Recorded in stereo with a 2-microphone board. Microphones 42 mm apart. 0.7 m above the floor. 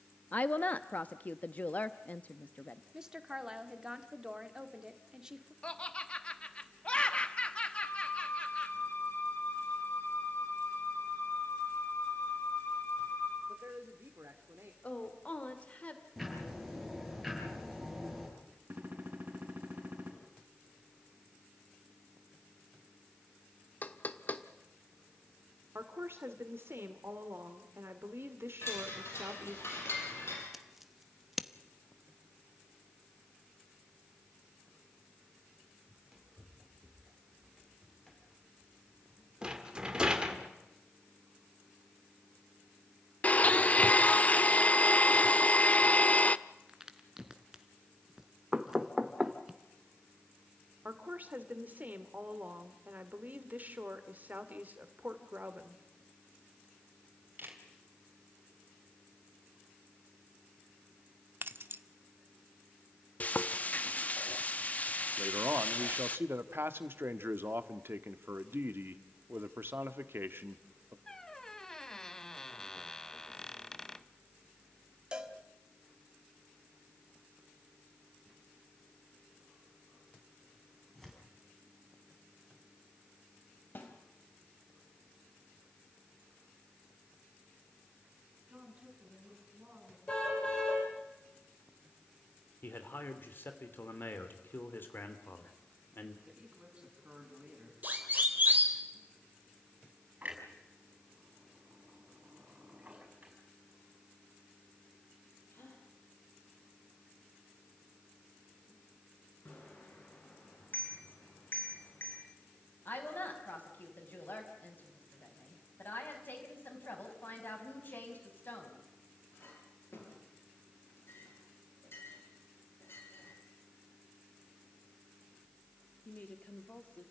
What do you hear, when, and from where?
0.3 s a woman speaking: 40° left (ahead or behind), 0.5 m
2.9 s a woman speaking: 15° right (ahead or behind), 1.8 m
5.6 s laughter: 25° left (ahead or behind), 1.1 m
7.8 s a flute: 65° left (ahead or behind), 7.5 m
13.5 s a man speaking: 70° right (ahead or behind), 1.7 m
14.8 s a woman speaking: 35° left (ahead or behind), 2 m
16.2 s ticking: centre (ahead or behind), 9 m
18.7 s a gunshot: 45° right (ahead or behind), 4 m
23.8 s knocking: 40° left (ahead or behind), 1.1 m
25.8 s a woman speaking: 70° right (ahead or behind), 2 m
28.6 s a chime: 80° left, 5.5 m
30.5 s scissors: 5° right (ahead or behind), 1.0 m
35.9 s running footsteps: 5° right (ahead or behind), 7.5 m; by 39.3 s 10° left (ahead or behind), 6 m
39.4 s a rattle: 20° right (ahead or behind), 2 m
43.2 s a blender: 35° left (ahead or behind), 0.6 m
46.7 s a crack: 15° right (ahead or behind), 1.8 m
48.5 s knocking: 20° right (ahead or behind), 1.5 m
50.9 s a woman speaking: 40° right (ahead or behind), 2 m
57.4 s a camera shutter: 55° right (ahead or behind), 3.5 m
61.4 s keys jangling: 60° right (ahead or behind), 0.8 m
63.2 s frying: 35° left (ahead or behind), 1.0 m
65.2 s a man speaking: 60° right (ahead or behind), 1.3 m
71.1 s a squeak: 15° left (ahead or behind), 0.7 m
75.1 s a cowbell: 20° right (ahead or behind), 1.9 m
81.0 s tearing paper: 5° left (ahead or behind), 6.5 m
83.8 s a snare drum: 55° left (ahead or behind), 4 m
88.5 s a woman speaking: 30° right (ahead or behind), 7.5 m
90.1 s a car horn: 25° left (ahead or behind), 9.5 m
92.6 s a man speaking: 55° left (ahead or behind), 2.5 m
96.2 s a man speaking: 25° right (ahead or behind), 6.5 m
97.8 s a siren: 45° right (ahead or behind), 3 m
100.2 s a clunk: 40° right (ahead or behind), 6 m
105.5 s a gasp: 75° left (ahead or behind), 8 m
109.5 s a bicycle bell: 45° left (ahead or behind), 7.5 m
112.8 s a woman speaking: 50° left (ahead or behind), 5 m
119.3 s a clink: 70° left (ahead or behind), 8 m
126.0 s a woman speaking: 40° left (ahead or behind), 1.7 m